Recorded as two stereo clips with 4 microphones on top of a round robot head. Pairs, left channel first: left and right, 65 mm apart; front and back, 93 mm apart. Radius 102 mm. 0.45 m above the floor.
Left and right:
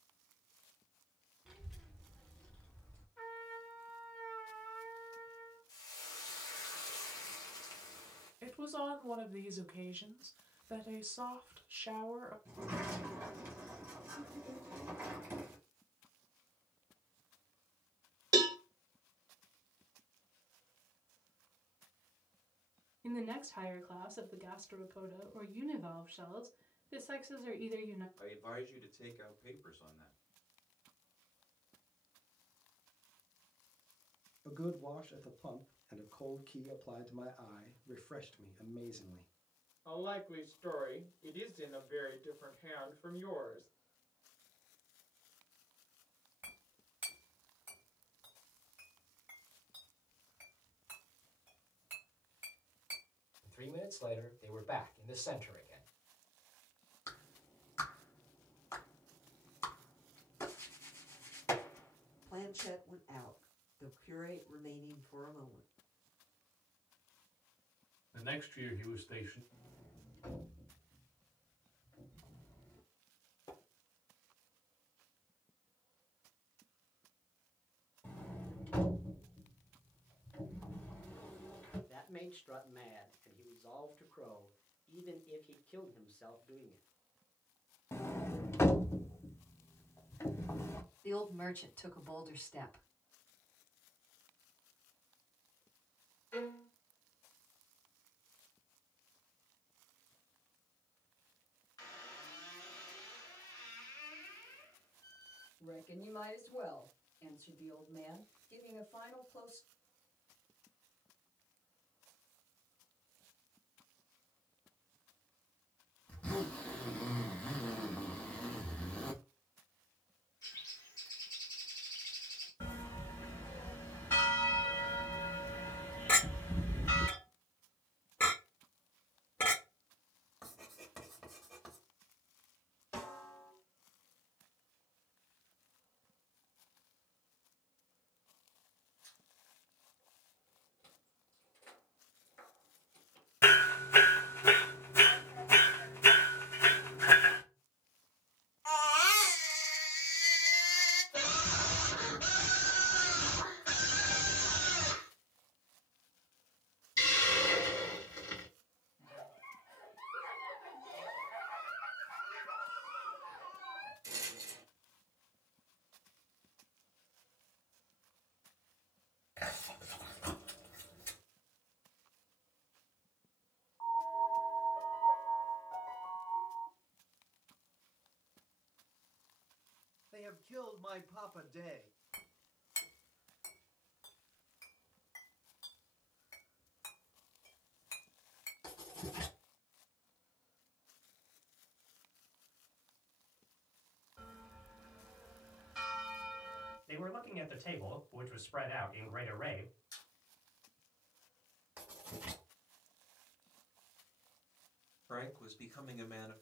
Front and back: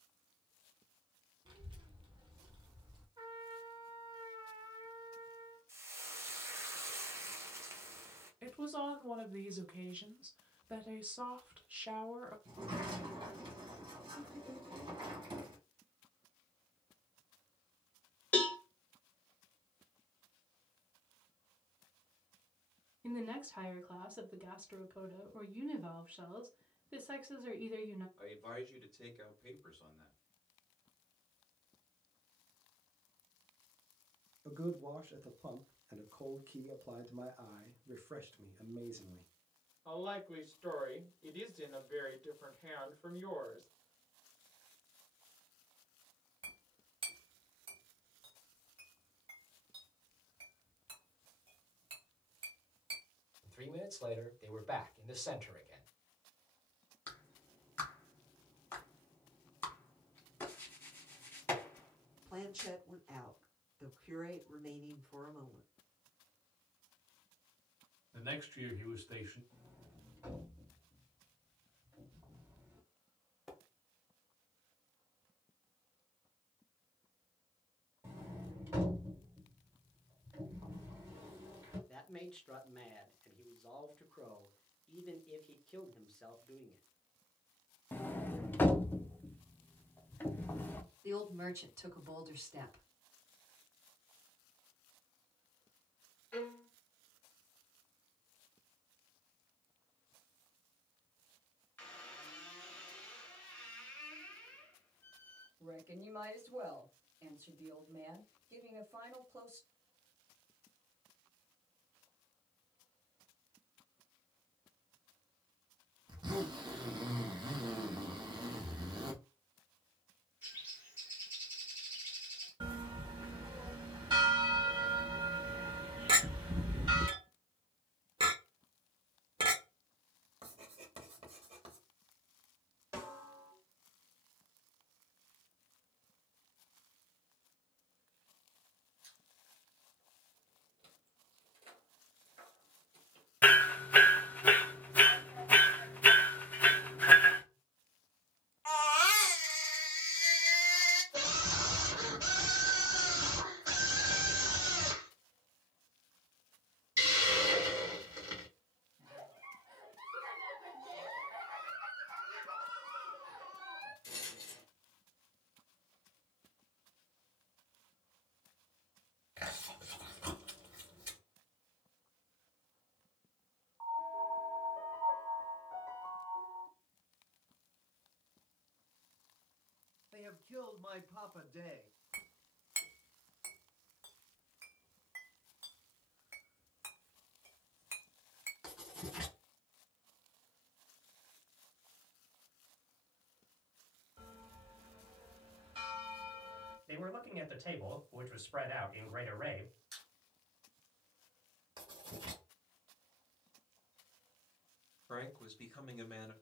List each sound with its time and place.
1.4 s a child speaking: 165° right, 1.1 m; by 3.1 s 140° left, 1.3 m
3.2 s a trumpet: 165° left, 0.9 m
5.7 s frying: 120° left, 0.6 m
8.4 s a woman speaking: 115° right, 1.0 m
12.4 s a sliding door: 145° right, 1.3 m
18.3 s a cowbell: 75° right, 0.6 m
23.0 s a woman speaking: 115° right, 0.9 m
28.2 s a man speaking: 85° left, 1.5 m
34.5 s a man speaking: 150° left, 0.8 m
39.9 s a woman speaking: 95° left, 1.6 m
46.4 s a clink: 155° right, 1.2 m
53.4 s a man speaking: 95° left, 2 m
57.1 s a clap: 65° left, 1.3 m
62.2 s a woman speaking: 110° left, 2 m
68.1 s a man speaking: 125° left, 1.9 m
69.5 s a sliding door: 120° left, 1.7 m
73.5 s a splash: 90° left, 0.9 m
78.0 s a sliding door: 135° left, 1.8 m
81.9 s a man speaking: 70° left, 0.9 m
87.9 s a sliding door: 65° left, 0.6 m
91.0 s a woman speaking: 135° left, 1.6 m
96.3 s a violin: 65° left, 0.9 m
101.8 s a squeak: 70° left, 1.5 m
105.6 s a woman speaking: 125° left, 1.8 m
116.1 s a zipper: 155° left, 0.8 m
120.4 s a bird: 115° left, 1.7 m
122.6 s a bell: 140° left, 1.4 m
126.1 s a clink: 150° left, 1.1 m
130.4 s writing: straight behind, 1.0 m
132.9 s a snare drum: 130° left, 2 m
139.0 s a squeak: 155° left, 1.2 m
143.4 s hammering: 65° left, 0.5 m
148.7 s a baby crying: 70° left, 1.4 m
151.1 s a scream: 140° left, 1.7 m
157.0 s a hiss: 125° left, 1.6 m
159.0 s a giggle: 135° left, 0.9 m
164.0 s a rattle: 55° right, 0.6 m
169.4 s chewing: 125° left, 1.9 m
173.8 s a piano: 60° left, 0.8 m
180.1 s a man speaking: 165° right, 0.9 m
182.1 s a clink: 120° left, 0.7 m
188.6 s writing: 100° left, 1.1 m
194.2 s a bell: 170° right, 1.1 m
196.9 s a man speaking: 125° left, 1.8 m
199.9 s a squeak: 85° left, 1.6 m
201.8 s writing: 145° right, 1.1 m
205.1 s a man speaking: 75° left, 1.2 m